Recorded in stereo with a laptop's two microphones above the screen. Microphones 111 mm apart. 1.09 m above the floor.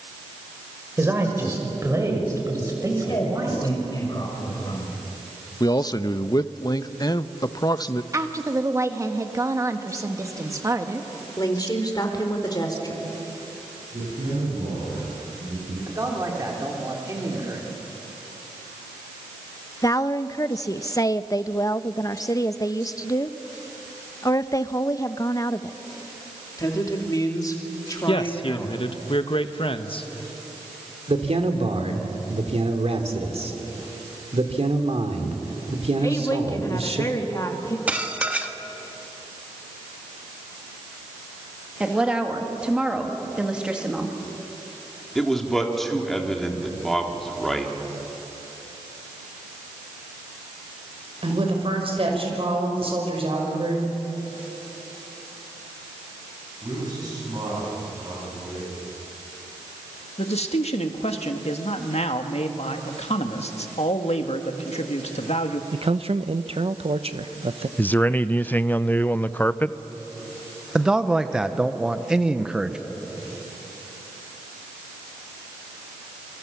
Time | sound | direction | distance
1.0 | a man speaking | 20° right (ahead or behind) | 5 m
3.0 | a man speaking | 40° left (ahead or behind) | 5 m
5.6 | a man speaking | 35° left (ahead or behind) | 0.9 m
8.1 | a woman speaking | 30° right (ahead or behind) | 1.3 m
11.4 | a woman speaking | 35° left (ahead or behind) | 4.5 m
13.9 | a man speaking | 75° right (ahead or behind) | 9.5 m
15.9 | a man speaking | 30° right (ahead or behind) | 3.5 m
19.8 | a woman speaking | 30° left (ahead or behind) | 1.0 m
26.6 | a man speaking | 35° left (ahead or behind) | 2.5 m
28.1 | a man speaking | 55° left (ahead or behind) | 1.0 m
31.1 | a man speaking | 65° right (ahead or behind) | 3 m
36.0 | a woman speaking | 30° left (ahead or behind) | 2.5 m
37.9 | dishes clattering | 15° right (ahead or behind) | 1.1 m
41.8 | a woman speaking | 10° right (ahead or behind) | 2.0 m
45.1 | a man speaking | 5° left (ahead or behind) | 3.5 m
51.2 | a woman speaking | 55° right (ahead or behind) | 6 m
56.6 | a man speaking | 40° right (ahead or behind) | 9.5 m
60.2 | a man speaking | 75° left (ahead or behind) | 1.9 m
65.7 | a man speaking | 60° right (ahead or behind) | 0.9 m
67.8 | a man speaking | 15° left (ahead or behind) | 0.6 m
70.8 | a man speaking | 5° right (ahead or behind) | 0.8 m